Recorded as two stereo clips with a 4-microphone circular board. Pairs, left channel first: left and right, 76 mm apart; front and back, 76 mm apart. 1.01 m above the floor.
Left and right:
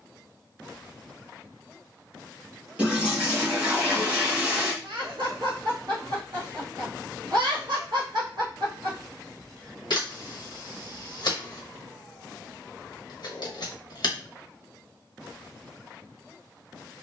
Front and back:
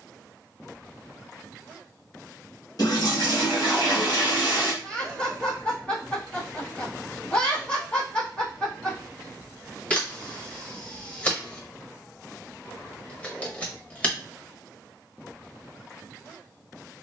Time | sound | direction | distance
2.8 | a toilet flushing | 15° right | 1.7 m
4.8 | laughter | 75° right | 1.9 m
9.9 | a camera shutter | 70° left | 1.0 m